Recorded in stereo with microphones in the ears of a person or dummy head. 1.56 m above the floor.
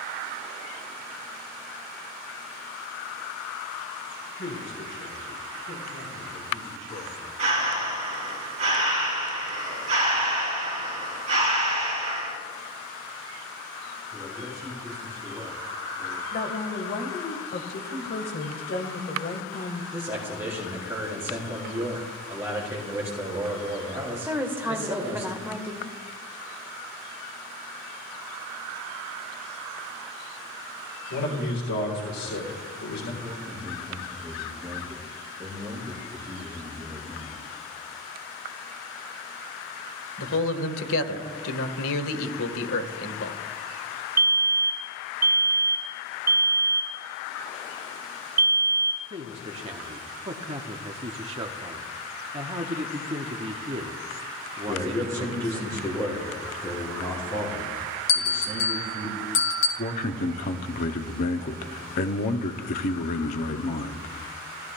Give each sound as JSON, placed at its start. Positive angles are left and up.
{"t": 4.4, "sound": "a man speaking", "side_deg": 60, "distance_m": 3.0}
{"t": 7.4, "sound": "breathing", "side_deg": -35, "distance_m": 3.5}
{"t": 14.1, "sound": "a man speaking", "side_deg": -20, "distance_m": 6.0}
{"t": 16.3, "sound": "a woman speaking", "side_deg": 40, "distance_m": 1.4}
{"t": 19.9, "sound": "a man speaking", "side_deg": -10, "distance_m": 4.0}
{"t": 24.2, "sound": "a woman speaking", "side_deg": -10, "distance_m": 1.1}
{"t": 31.1, "sound": "a man speaking", "side_deg": 70, "distance_m": 1.4}
{"t": 33.2, "sound": "a man speaking", "side_deg": -10, "distance_m": 4.5}
{"t": 40.2, "sound": "a man speaking", "side_deg": 70, "distance_m": 0.8}
{"t": 44.2, "sound": "a fire alarm", "side_deg": -50, "distance_m": 1.1}
{"t": 49.1, "sound": "a man speaking", "side_deg": -30, "distance_m": 0.8}
{"t": 54.7, "sound": "a man speaking", "side_deg": 15, "distance_m": 3.5}
{"t": 58.1, "sound": "a bell", "side_deg": 80, "distance_m": 3.0}
{"t": 59.8, "sound": "a man speaking", "side_deg": 45, "distance_m": 0.6}